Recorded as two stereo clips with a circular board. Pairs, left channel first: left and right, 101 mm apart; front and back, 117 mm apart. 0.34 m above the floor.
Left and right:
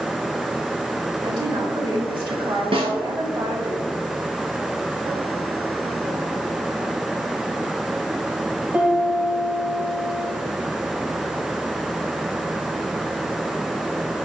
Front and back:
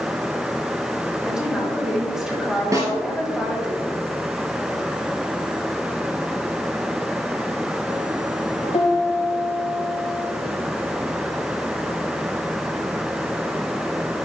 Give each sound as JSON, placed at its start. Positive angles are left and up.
{"t": 1.2, "sound": "a woman speaking", "azimuth_deg": -95, "distance_m": 2.0}
{"t": 2.7, "sound": "a snare drum", "azimuth_deg": -120, "distance_m": 2.0}
{"t": 8.7, "sound": "a piano", "azimuth_deg": -15, "distance_m": 1.4}